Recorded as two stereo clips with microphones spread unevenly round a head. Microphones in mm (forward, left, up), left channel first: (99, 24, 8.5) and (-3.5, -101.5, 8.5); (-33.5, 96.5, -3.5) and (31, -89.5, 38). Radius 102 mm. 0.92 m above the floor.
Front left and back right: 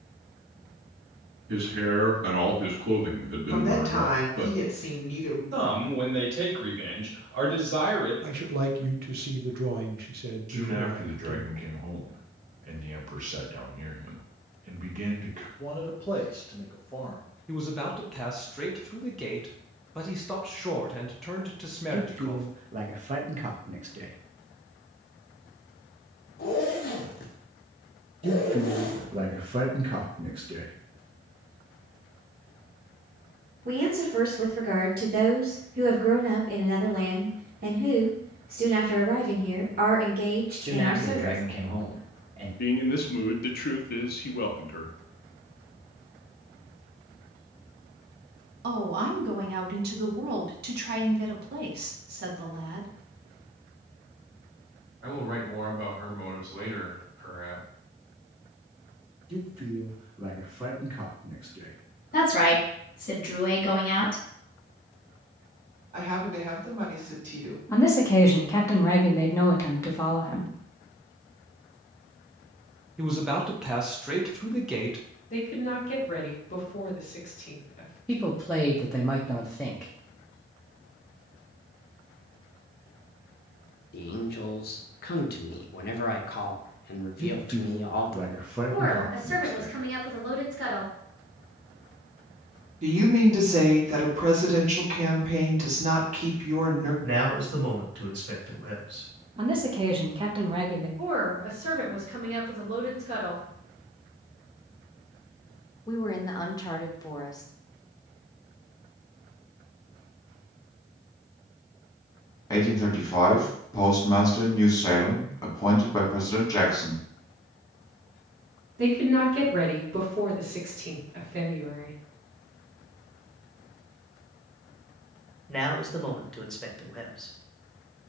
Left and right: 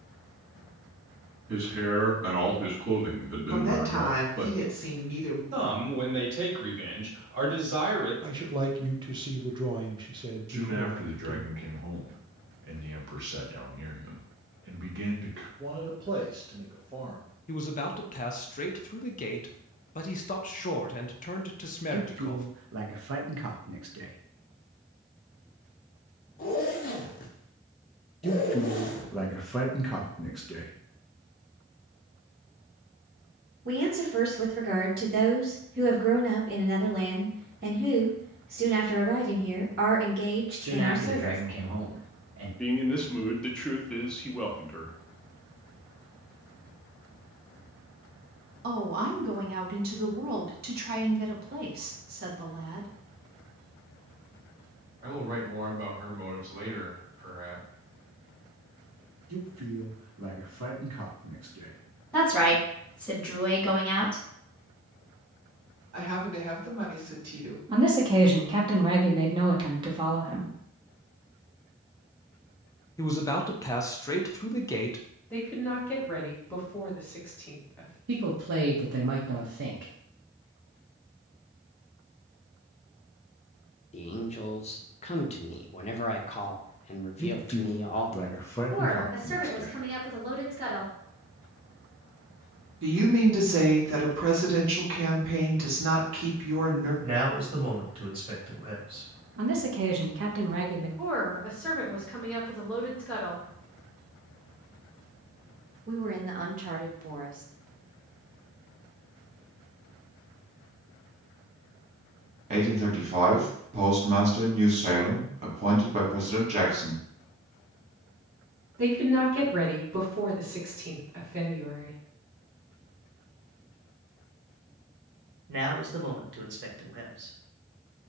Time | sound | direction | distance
1.5 | a man speaking | 120° right | 1.7 m
3.5 | a woman speaking | 15° left | 1.3 m
5.5 | a man speaking | 130° right | 1.7 m
8.2 | a man speaking | 145° right | 0.6 m
10.5 | a man speaking | 105° right | 1.1 m
15.6 | a man speaking | 5° right | 0.6 m
17.5 | a man speaking | 140° left | 0.6 m
21.9 | a man speaking | 90° right | 0.8 m
26.4 | a zipper | 60° left | 0.5 m
28.2 | a man speaking | 175° right | 0.7 m
33.6 | a woman speaking | 115° right | 1.4 m
40.6 | a man speaking | 85° right | 1.5 m
42.6 | a man speaking | 25° left | 0.7 m
48.6 | a woman speaking | 115° right | 1.0 m
55.0 | a man speaking | 130° right | 1.8 m
59.3 | a man speaking | 60° right | 1.5 m
62.1 | a woman speaking | 35° left | 1.4 m
65.9 | a woman speaking | 80° right | 1.6 m
67.7 | a woman speaking | 5° right | 0.8 m
73.0 | a man speaking | 145° left | 0.6 m
75.3 | a woman speaking | 45° left | 1.1 m
78.1 | a man speaking | 40° right | 0.6 m
83.9 | a man speaking | 65° left | 0.5 m
87.2 | a man speaking | 150° left | 0.5 m
88.7 | a woman speaking | 135° right | 1.5 m
92.8 | a woman speaking | 95° right | 1.4 m
97.0 | a man speaking | 140° right | 1.8 m
99.4 | a woman speaking | 80° right | 0.8 m
101.0 | a woman speaking | 175° right | 1.3 m
105.9 | a woman speaking | 15° right | 0.8 m
112.5 | a man speaking | 10° right | 1.3 m
118.8 | a woman speaking | 130° right | 1.9 m
125.5 | a man speaking | 35° right | 1.0 m